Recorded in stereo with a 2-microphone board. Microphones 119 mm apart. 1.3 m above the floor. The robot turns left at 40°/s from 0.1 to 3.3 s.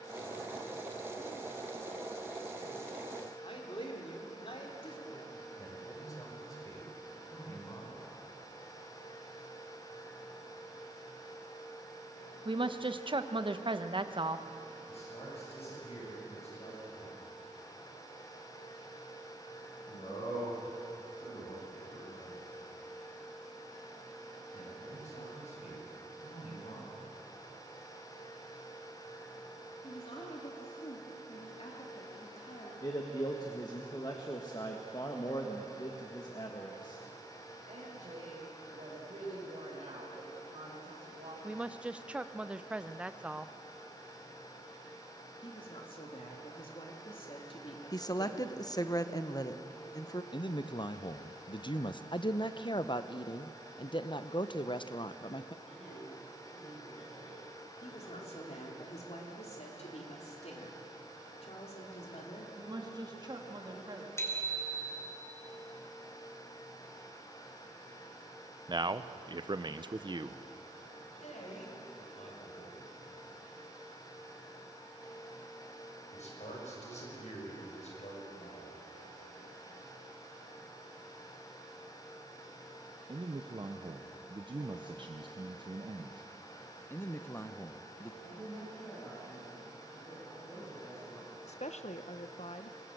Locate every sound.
3.4 s a man speaking: 45° left (ahead or behind), 3 m
5.6 s a man speaking: 30° left (ahead or behind), 5.5 m
12.4 s a woman speaking: 45° right (ahead or behind), 1.0 m
14.9 s a man speaking: 60° left (ahead or behind), 8 m
19.9 s a man speaking: 75° left (ahead or behind), 9 m
24.5 s a man speaking: 75° left (ahead or behind), 7.5 m
29.8 s a woman speaking: 50° left (ahead or behind), 2.5 m
32.8 s a man speaking: 35° left (ahead or behind), 1.6 m
37.7 s a woman speaking: 80° right, 5 m
41.4 s a woman speaking: 10° right (ahead or behind), 0.7 m
45.4 s a woman speaking: 45° left (ahead or behind), 2.5 m
47.9 s a woman speaking: 30° left (ahead or behind), 1.0 m
50.3 s a man speaking: 40° left (ahead or behind), 0.7 m
52.1 s a woman speaking: 40° left (ahead or behind), 0.8 m
55.6 s a man speaking: centre (ahead or behind), 9 m
57.8 s a woman speaking: 60° left (ahead or behind), 4 m
62.5 s a woman speaking: 35° right (ahead or behind), 2.5 m
64.2 s a bicycle bell: 20° left (ahead or behind), 3.5 m
68.7 s a man speaking: 40° right (ahead or behind), 0.8 m
71.1 s a man speaking: 80° left, 6 m
76.1 s a man speaking: 75° left (ahead or behind), 6.5 m
83.1 s a man speaking: 40° right (ahead or behind), 0.9 m
86.9 s a man speaking: 20° left (ahead or behind), 0.8 m
88.2 s a woman speaking: 30° left (ahead or behind), 9.5 m
91.5 s a woman speaking: 70° left (ahead or behind), 0.7 m